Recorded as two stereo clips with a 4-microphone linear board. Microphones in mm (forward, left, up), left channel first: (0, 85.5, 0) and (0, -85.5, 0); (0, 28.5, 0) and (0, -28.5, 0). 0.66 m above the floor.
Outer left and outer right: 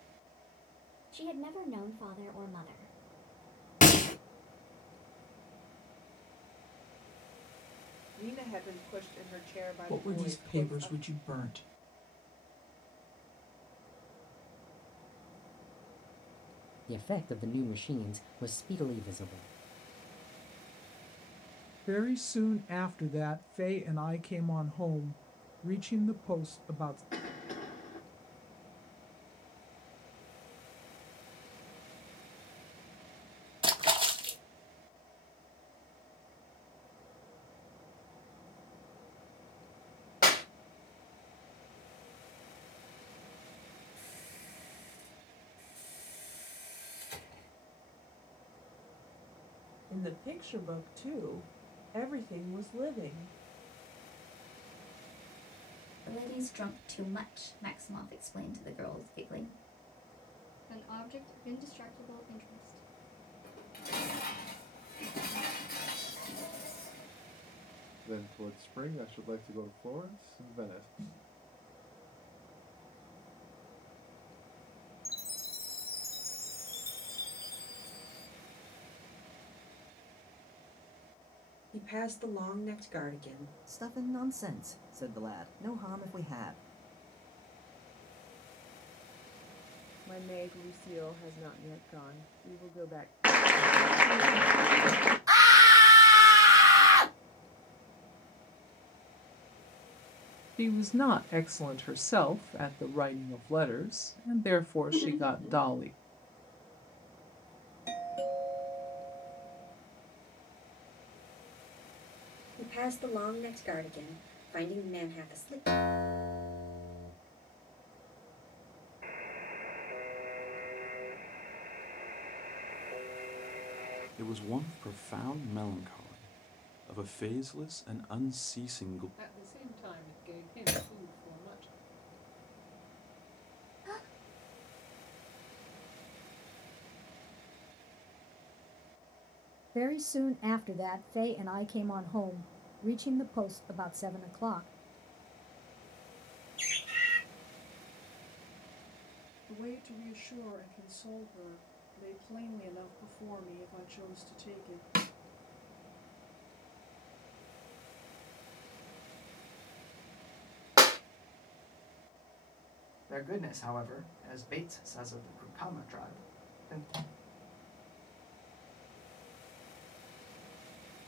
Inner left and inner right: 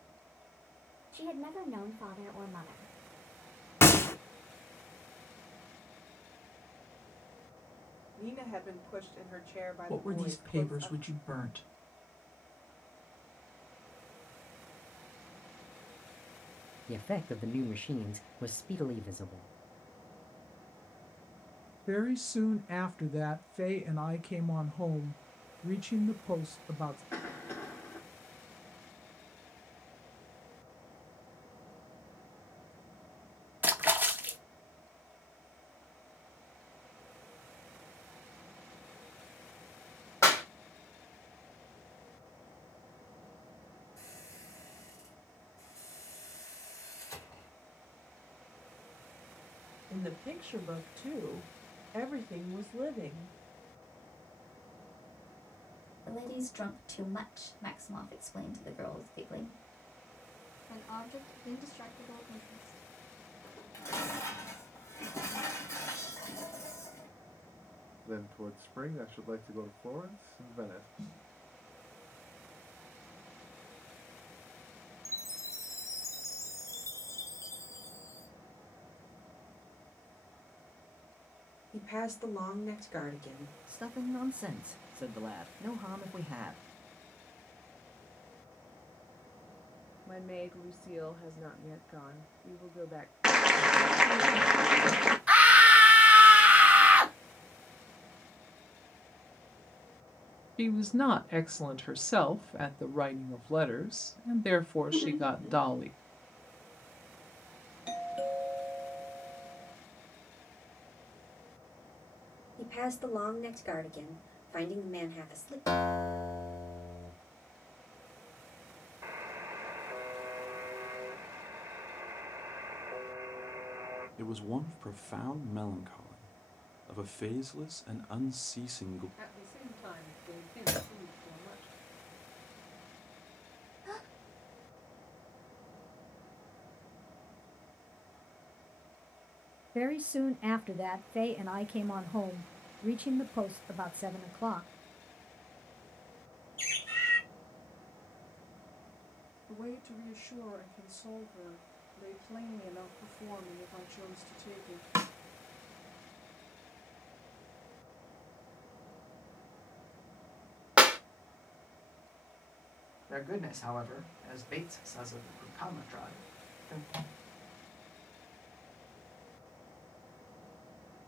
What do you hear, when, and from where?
1.1 s a woman speaking: 30° right (ahead or behind), 0.9 m
3.8 s a gunshot: 50° left (ahead or behind), 0.6 m
8.2 s a woman speaking: 45° left (ahead or behind), 1.5 m
9.9 s a woman speaking: 35° left (ahead or behind), 1.5 m
16.9 s a man speaking: 25° left (ahead or behind), 0.5 m
21.9 s a woman speaking: 5° right (ahead or behind), 0.6 m
27.1 s a cough: 45° left (ahead or behind), 1.8 m
33.6 s a splash: 30° right (ahead or behind), 0.6 m
40.2 s a clap: 60° left (ahead or behind), 2.5 m
44.0 s a squeak: 80° left, 2.5 m
49.9 s a woman speaking: 20° right (ahead or behind), 1.5 m
56.1 s a woman speaking: 75° left (ahead or behind), 2.5 m
60.7 s a woman speaking: 60° left (ahead or behind), 1.8 m
63.4 s dishes clattering: 65° left (ahead or behind), 1.6 m
68.0 s a man speaking: 30° right (ahead or behind), 0.7 m
71.0 s a snare drum: 15° left (ahead or behind), 2.5 m
75.0 s a chime: 65° left (ahead or behind), 0.7 m
81.7 s a woman speaking: 70° left (ahead or behind), 2.5 m
83.7 s a man speaking: 20° right (ahead or behind), 0.7 m
90.1 s a woman speaking: 15° left (ahead or behind), 0.7 m
93.2 s a clap: 10° right (ahead or behind), 0.6 m
95.3 s a scream: 20° right (ahead or behind), 1.0 m
100.6 s a woman speaking: 15° left (ahead or behind), 0.6 m
104.9 s laughter: 5° right (ahead or behind), 1.5 m
107.9 s a doorbell: 15° right (ahead or behind), 1.1 m
112.6 s a woman speaking: 65° left (ahead or behind), 2.5 m
115.7 s a guitar: 80° left, 2.5 m
119.0 s a buzzer: 60° right (ahead or behind), 1.0 m
124.2 s a man speaking: centre (ahead or behind), 0.8 m
129.2 s a woman speaking: 35° left (ahead or behind), 1.9 m
130.7 s breaking glass: 80° left, 1.4 m
133.8 s a gasp: 5° right (ahead or behind), 1.2 m
139.8 s a woman speaking: 20° right (ahead or behind), 0.5 m
146.6 s a bird: 45° left (ahead or behind), 1.8 m
149.5 s a woman speaking: 55° left (ahead or behind), 1.5 m
154.9 s a snare drum: 60° right (ahead or behind), 0.7 m
160.8 s a clap: 20° right (ahead or behind), 0.7 m
163.1 s a man speaking: 10° left (ahead or behind), 2 m
166.9 s a microwave: 25° right (ahead or behind), 0.6 m